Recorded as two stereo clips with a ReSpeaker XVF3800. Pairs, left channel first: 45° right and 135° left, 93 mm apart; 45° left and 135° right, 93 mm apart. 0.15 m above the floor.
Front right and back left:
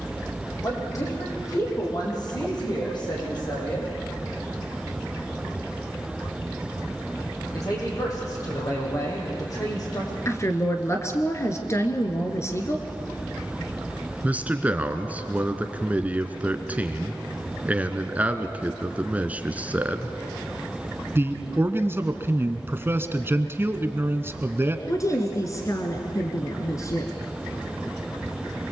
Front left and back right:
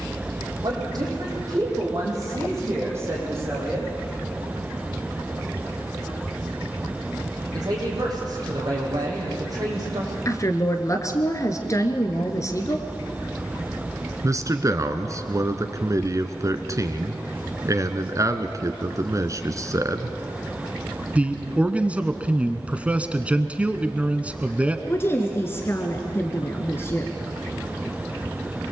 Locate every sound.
0.6 s a woman speaking: 100° right, 7 m; by 3.9 s 70° right, 10 m
7.5 s a man speaking: 90° right, 8 m
10.2 s a woman speaking: straight ahead, 2.5 m
14.2 s a man speaking: 160° right, 1.6 m
21.1 s a man speaking: 165° left, 1.3 m
24.9 s a woman speaking: 10° right, 2 m